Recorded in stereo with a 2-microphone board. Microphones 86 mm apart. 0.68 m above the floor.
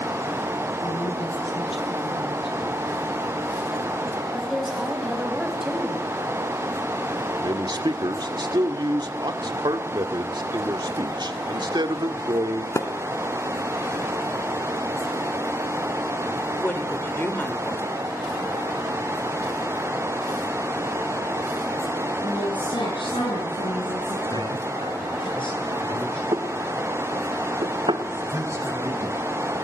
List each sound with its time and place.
0.8 s a woman speaking: 75° left (ahead or behind), 4.5 m
4.3 s a woman speaking: 5° right (ahead or behind), 5 m
7.4 s a man speaking: 55° right (ahead or behind), 1.7 m
12.8 s a splash: 30° left (ahead or behind), 1.7 m
16.6 s a woman speaking: 20° left (ahead or behind), 3 m
22.2 s a woman speaking: 70° left (ahead or behind), 8 m
24.2 s a man speaking: 70° left (ahead or behind), 10 m
26.3 s knocking: 65° right (ahead or behind), 1.6 m
28.1 s a man speaking: 30° right (ahead or behind), 7.5 m